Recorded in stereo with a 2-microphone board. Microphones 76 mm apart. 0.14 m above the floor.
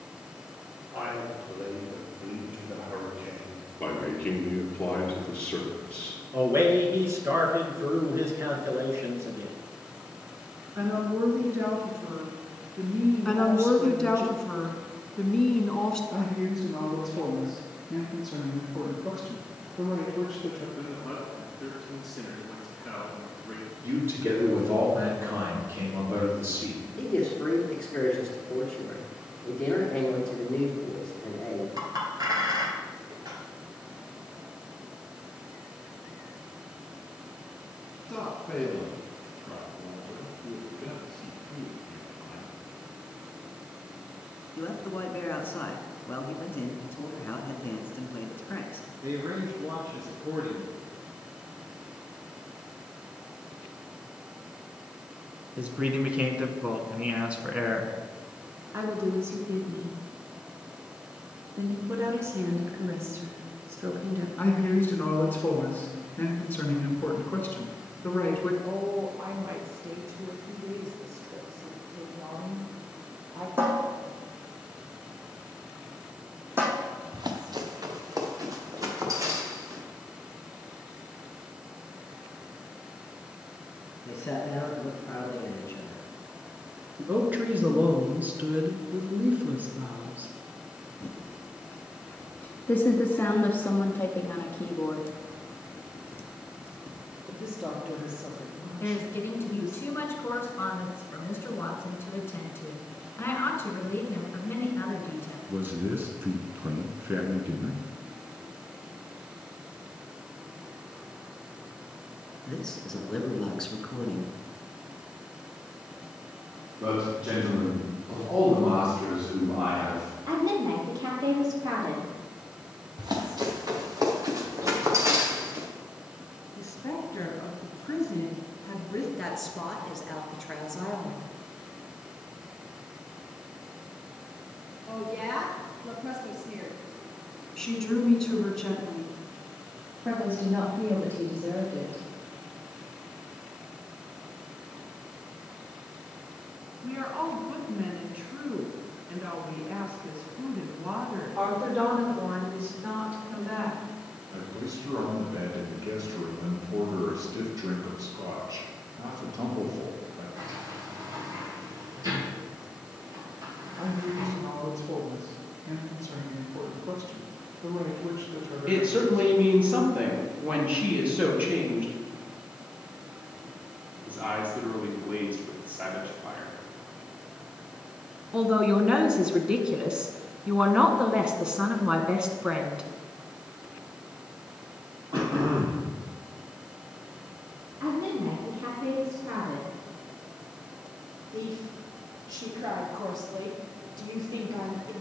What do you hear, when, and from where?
0.9 s a man speaking: 25° right (ahead or behind), 4.5 m
3.8 s a man speaking: 15° left (ahead or behind), 3 m
6.3 s a man speaking: 40° right (ahead or behind), 2 m
10.8 s a woman speaking: 40° right (ahead or behind), 2.5 m
13.2 s a woman speaking: 10° left (ahead or behind), 1.3 m
16.1 s a man speaking: 10° right (ahead or behind), 3 m
20.8 s a man speaking: 5° right (ahead or behind), 3 m
23.8 s a man speaking: 35° right (ahead or behind), 4.5 m
27.0 s a man speaking: 15° left (ahead or behind), 3.5 m
31.8 s a clink: 60° right (ahead or behind), 1.4 m
38.1 s a man speaking: 5° left (ahead or behind), 3 m
44.6 s a man speaking: 30° left (ahead or behind), 1.1 m
49.0 s a man speaking: 50° right (ahead or behind), 1.7 m
55.6 s a man speaking: 15° right (ahead or behind), 1.1 m
58.7 s a woman speaking: 35° right (ahead or behind), 1.4 m
64.4 s a man speaking: 25° left (ahead or behind), 1.9 m
68.6 s a woman speaking: 40° right (ahead or behind), 2.5 m
73.6 s a cupboard door: 30° right (ahead or behind), 2 m
77.1 s running footsteps: 70° right (ahead or behind), 1.2 m; by 79.8 s 45° right (ahead or behind), 3.5 m
84.0 s a man speaking: 35° left (ahead or behind), 3 m
87.0 s a woman speaking: 25° right (ahead or behind), 1.5 m
91.0 s typing on a keyboard: 25° left (ahead or behind), 1.0 m
97.3 s a woman speaking: 15° right (ahead or behind), 4 m
98.8 s a woman speaking: 35° left (ahead or behind), 1.6 m
105.5 s a man speaking: 30° right (ahead or behind), 1.3 m
112.5 s a man speaking: 10° left (ahead or behind), 1.5 m
116.8 s a man speaking: 20° right (ahead or behind), 4 m
120.3 s a woman speaking: 65° right (ahead or behind), 3.5 m
123.0 s running footsteps: 70° right (ahead or behind), 2.5 m; by 125.7 s 30° right (ahead or behind), 2.5 m
126.6 s a woman speaking: 45° left (ahead or behind), 1.5 m
129.2 s a woman speaking: centre (ahead or behind), 1.7 m
134.9 s a woman speaking: 5° right (ahead or behind), 3.5 m
137.6 s a woman speaking: 10° left (ahead or behind), 1.5 m
140.1 s a woman speaking: 35° right (ahead or behind), 4.5 m
146.8 s a woman speaking: 20° right (ahead or behind), 1.8 m
151.3 s a woman speaking: 20° right (ahead or behind), 5 m
154.3 s a man speaking: 55° right (ahead or behind), 3.5 m
160.4 s a sliding door: 55° right (ahead or behind), 2.5 m
163.8 s a man speaking: 55° right (ahead or behind), 3 m
168.7 s a woman speaking: 25° right (ahead or behind), 3.5 m
174.1 s a man speaking: 20° right (ahead or behind), 3.5 m
178.3 s a man speaking: 15° right (ahead or behind), 1.0 m
185.1 s throat clearing: 60° right (ahead or behind), 3 m
187.8 s a woman speaking: 45° right (ahead or behind), 1.7 m
191.3 s a woman speaking: 60° right (ahead or behind), 2.5 m